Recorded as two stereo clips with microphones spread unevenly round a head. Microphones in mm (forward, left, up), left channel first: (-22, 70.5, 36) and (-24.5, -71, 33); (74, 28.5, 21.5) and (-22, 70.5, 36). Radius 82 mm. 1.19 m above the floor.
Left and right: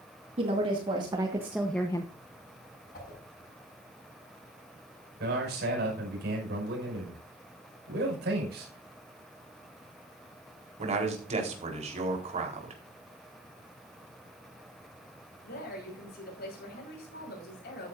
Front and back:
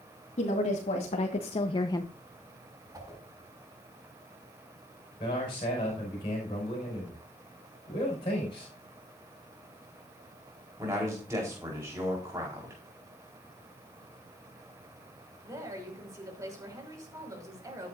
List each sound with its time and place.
0.4 s a woman speaking: 40° right, 2.5 m; by 2.1 s 40° left, 1.0 m
2.9 s a whoosh: 100° left, 7 m
5.2 s a man speaking: 80° right, 5.5 m
10.8 s a man speaking: 130° right, 4 m
15.4 s a woman speaking: 95° left, 5.5 m